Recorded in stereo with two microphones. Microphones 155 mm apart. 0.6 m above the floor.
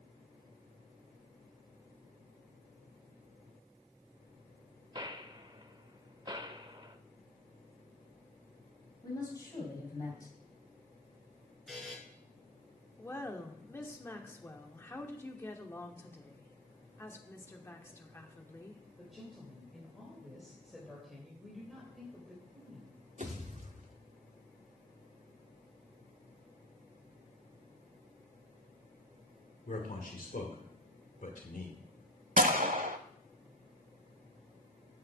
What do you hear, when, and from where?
5.0 s a gunshot: 30° right (ahead or behind), 0.7 m
9.0 s a woman speaking: 25° left (ahead or behind), 2.5 m
11.7 s a buzzer: centre (ahead or behind), 3.5 m
13.0 s a woman speaking: 15° left (ahead or behind), 1.4 m
19.0 s a woman speaking: centre (ahead or behind), 3 m
23.2 s a pop: 50° right (ahead or behind), 1.5 m
29.7 s a man speaking: 60° left (ahead or behind), 2.0 m
32.4 s a gunshot: 60° right (ahead or behind), 0.8 m